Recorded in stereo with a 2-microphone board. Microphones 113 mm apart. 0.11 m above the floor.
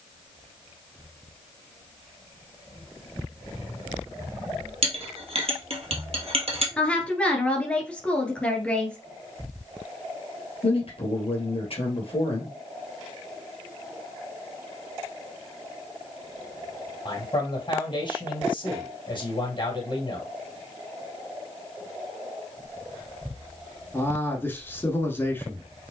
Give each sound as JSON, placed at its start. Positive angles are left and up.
{"t": 4.8, "sound": "a clink", "side_deg": -55, "distance_m": 1.8}
{"t": 6.8, "sound": "a woman speaking", "side_deg": 10, "distance_m": 1.7}
{"t": 10.6, "sound": "a man speaking", "side_deg": 55, "distance_m": 2.5}
{"t": 17.1, "sound": "a man speaking", "side_deg": 45, "distance_m": 3.0}
{"t": 23.9, "sound": "a man speaking", "side_deg": 20, "distance_m": 1.1}